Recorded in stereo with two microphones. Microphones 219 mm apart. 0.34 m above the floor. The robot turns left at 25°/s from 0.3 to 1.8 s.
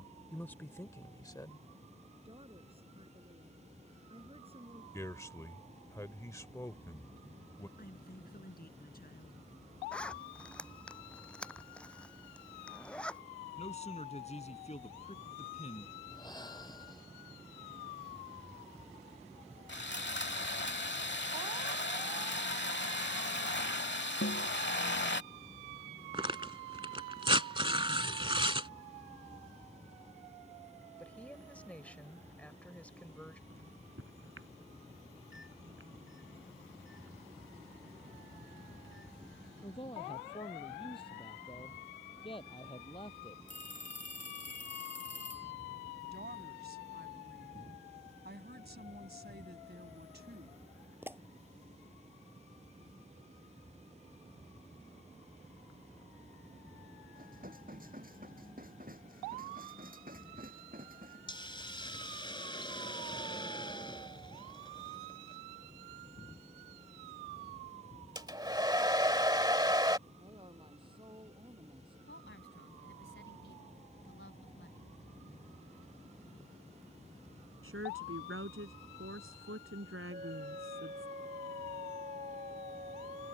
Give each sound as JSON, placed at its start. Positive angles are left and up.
{"t": 0.3, "sound": "a man speaking", "side_deg": 5}
{"t": 2.2, "sound": "a woman speaking", "side_deg": -25}
{"t": 4.9, "sound": "a man speaking", "side_deg": 15}
{"t": 7.8, "sound": "a woman speaking", "side_deg": 45}
{"t": 9.9, "sound": "a zipper", "side_deg": 5}
{"t": 13.6, "sound": "a man speaking", "side_deg": 30}
{"t": 16.1, "sound": "breathing", "side_deg": 20}
{"t": 19.7, "sound": "sawing", "side_deg": 55}
{"t": 24.2, "sound": "a snare drum", "side_deg": 65}
{"t": 26.1, "sound": "tearing paper", "side_deg": -25}
{"t": 31.0, "sound": "a woman speaking", "side_deg": 5}
{"t": 33.5, "sound": "a microwave", "side_deg": -75}
{"t": 39.6, "sound": "a man speaking", "side_deg": 25}
{"t": 43.5, "sound": "a phone ringing", "side_deg": 35}
{"t": 46.1, "sound": "a woman speaking", "side_deg": -50}
{"t": 51.0, "sound": "a pop", "side_deg": -10}
{"t": 57.2, "sound": "dishes clattering", "side_deg": -40}
{"t": 61.3, "sound": "a hiss", "side_deg": 20}
{"t": 68.2, "sound": "a hair dryer", "side_deg": -20}
{"t": 70.1, "sound": "a woman speaking", "side_deg": -25}
{"t": 72.1, "sound": "a woman speaking", "side_deg": 65}
{"t": 77.6, "sound": "a woman speaking", "side_deg": -75}
{"t": 80.1, "sound": "a flute", "side_deg": -40}